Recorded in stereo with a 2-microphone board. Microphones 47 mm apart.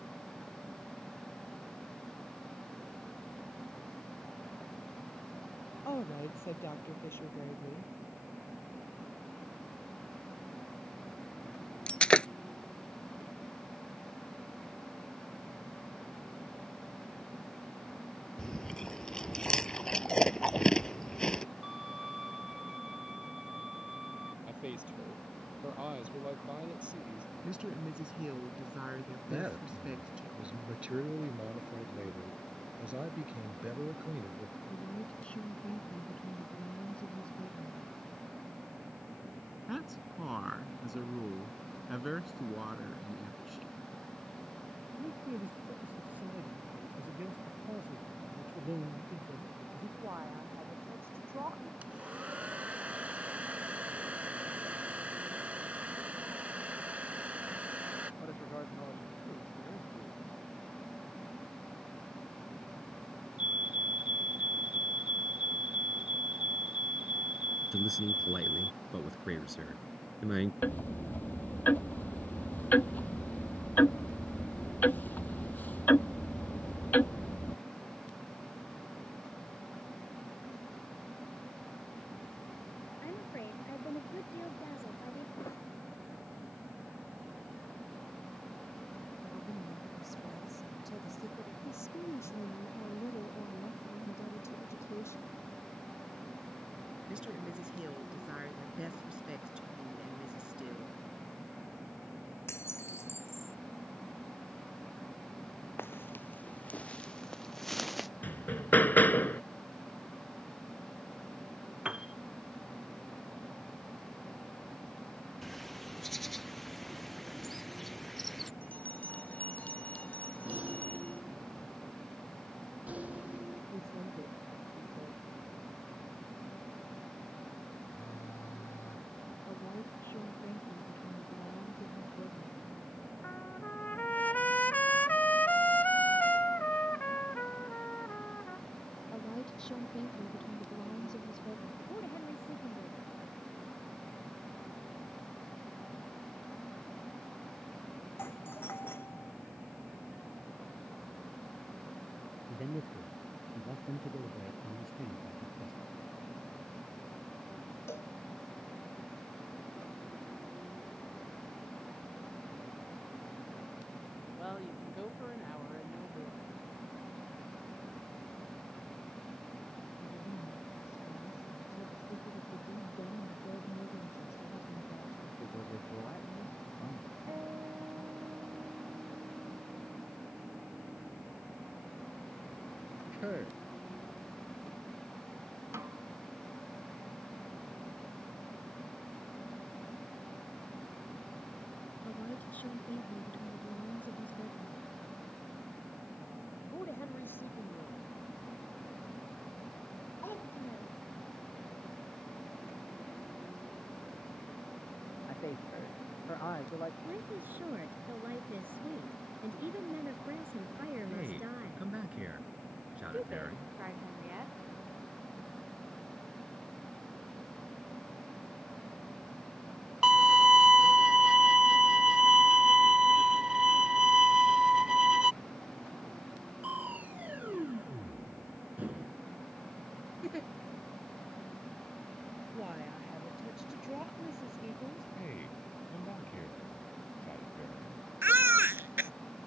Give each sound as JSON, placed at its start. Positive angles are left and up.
{"t": 5.8, "sound": "a woman speaking", "side_deg": 65}
{"t": 11.9, "sound": "breaking glass", "side_deg": 25}
{"t": 18.4, "sound": "chewing", "side_deg": 20}
{"t": 21.6, "sound": "a violin", "side_deg": -15}
{"t": 24.4, "sound": "a man speaking", "side_deg": -25}
{"t": 27.4, "sound": "a woman speaking", "side_deg": -20}
{"t": 29.3, "sound": "a man speaking", "side_deg": -25}
{"t": 34.7, "sound": "a woman speaking", "side_deg": 25}
{"t": 39.7, "sound": "a man speaking", "side_deg": 0}
{"t": 44.9, "sound": "a man speaking", "side_deg": -35}
{"t": 50.0, "sound": "a woman speaking", "side_deg": -55}
{"t": 51.8, "sound": "a hair dryer", "side_deg": -30}
{"t": 58.2, "sound": "a man speaking", "side_deg": 50}
{"t": 63.4, "sound": "a fire alarm", "side_deg": -30}
{"t": 67.7, "sound": "a man speaking", "side_deg": 0}
{"t": 70.6, "sound": "ticking", "side_deg": 40}
{"t": 83.0, "sound": "a woman speaking", "side_deg": 60}
{"t": 85.4, "sound": "a thud", "side_deg": 70}
{"t": 89.2, "sound": "a woman speaking", "side_deg": 0}
{"t": 91.6, "sound": "a woman speaking", "side_deg": 70}
{"t": 97.1, "sound": "a woman speaking", "side_deg": -20}
{"t": 102.5, "sound": "dishes clattering", "side_deg": 65}
{"t": 105.8, "sound": "footsteps", "side_deg": 50}
{"t": 108.2, "sound": "hammering", "side_deg": 40}
{"t": 111.8, "sound": "a piano", "side_deg": -15}
{"t": 115.4, "sound": "a bird", "side_deg": 5}
{"t": 118.6, "sound": "a bell", "side_deg": 35}
{"t": 120.5, "sound": "a rattle", "side_deg": -30}
{"t": 123.7, "sound": "a woman speaking", "side_deg": -65}
{"t": 127.9, "sound": "a phone buzzing", "side_deg": 70}
{"t": 129.5, "sound": "a woman speaking", "side_deg": 55}
{"t": 133.2, "sound": "a trumpet", "side_deg": 35}
{"t": 139.1, "sound": "a woman speaking", "side_deg": 15}
{"t": 141.8, "sound": "a woman speaking", "side_deg": 55}
{"t": 148.2, "sound": "a doorbell", "side_deg": 55}
{"t": 152.5, "sound": "a man speaking", "side_deg": 0}
{"t": 157.9, "sound": "a cowbell", "side_deg": 60}
{"t": 164.4, "sound": "a woman speaking", "side_deg": 5}
{"t": 170.0, "sound": "a woman speaking", "side_deg": 75}
{"t": 175.4, "sound": "a man speaking", "side_deg": 40}
{"t": 177.3, "sound": "a guitar", "side_deg": -70}
{"t": 183.1, "sound": "a man speaking", "side_deg": -30}
{"t": 185.7, "sound": "a snare drum", "side_deg": -70}
{"t": 192.0, "sound": "a woman speaking", "side_deg": 35}
{"t": 196.6, "sound": "a woman speaking", "side_deg": 45}
{"t": 200.2, "sound": "a child speaking", "side_deg": 50}
{"t": 205.3, "sound": "a man speaking", "side_deg": 75}
{"t": 207.0, "sound": "a woman speaking", "side_deg": -45}
{"t": 211.1, "sound": "a man speaking", "side_deg": -25}
{"t": 213.1, "sound": "a woman speaking", "side_deg": -30}
{"t": 220.0, "sound": "a violin", "side_deg": -15}
{"t": 226.6, "sound": "crushing", "side_deg": -35}
{"t": 230.2, "sound": "a giggle", "side_deg": -5}
{"t": 232.5, "sound": "a woman speaking", "side_deg": -10}
{"t": 235.2, "sound": "a man speaking", "side_deg": 35}
{"t": 238.2, "sound": "a baby crying", "side_deg": -55}